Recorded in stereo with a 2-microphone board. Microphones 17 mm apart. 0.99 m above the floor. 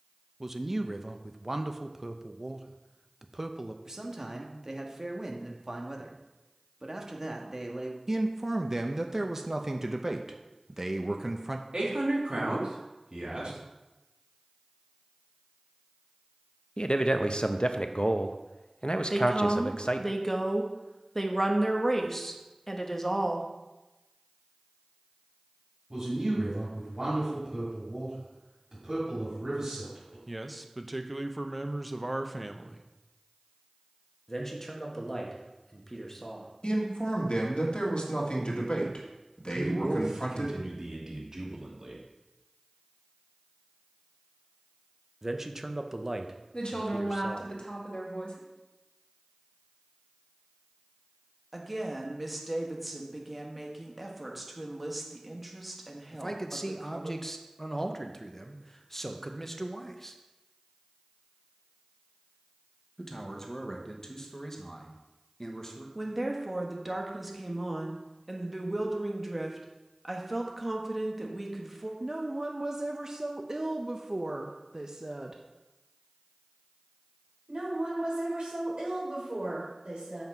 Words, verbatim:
was a new river with wonderful purple water, the purple of... For some time they had fair wind and fine weather, but after that they lay... He informed them that there was nothing to debate. They were confronted... Eight hundred crowns? He asked. He had evidently some definite goal, and I was they conscious come, of excitement. They go, they run their race, and it is all. Was a new river with wonderful purple water, the purple of river silt. Yes, particularly for members of our family. Then she turned up the light, and Peter saw. He informed them that there was nothing to debate. They were confronted, continued the Indian jubilantly. Then she turned up the light. The children laughed at the top of their voices. Again, Miss Davidson began making efforts to enlist the interest and help. If I could see objects unaltered through them, so could Mister Weiss. Two towers were erected two stories high, and were... When therefore the darkness came on, and the bewildering drift, I felt confident that we could for... No one was ever so ill before, they said. No one was ever so ill before, they said.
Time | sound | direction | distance
0.4 | a man speaking | 20° right (ahead or behind) | 0.6 m
3.9 | a man speaking | 30° right (ahead or behind) | 1.2 m
8.1 | a man speaking | 25° right (ahead or behind) | 0.6 m
11.7 | a man speaking | 70° right (ahead or behind) | 2 m
16.8 | a man speaking | 70° left (ahead or behind) | 0.6 m
19.1 | a woman speaking | 20° left (ahead or behind) | 1.0 m
25.9 | a man speaking | 30° right (ahead or behind) | 2.5 m
30.3 | a man speaking | centre (ahead or behind) | 0.6 m
34.3 | a man speaking | 25° left (ahead or behind) | 1.4 m
36.6 | a man speaking | 80° left | 1.7 m
39.5 | a man speaking | 40° right (ahead or behind) | 1.5 m
45.2 | a man speaking | 20° right (ahead or behind) | 0.6 m
46.5 | a woman speaking | 70° left (ahead or behind) | 2.0 m
51.5 | a woman speaking | 10° right (ahead or behind) | 1.4 m
56.1 | a man speaking | 15° left (ahead or behind) | 0.7 m
63.0 | a man speaking | 25° left (ahead or behind) | 1.1 m
66.0 | a woman speaking | 10° right (ahead or behind) | 1.3 m
72.0 | a woman speaking | 35° right (ahead or behind) | 0.6 m
77.5 | a woman speaking | 75° right (ahead or behind) | 3.5 m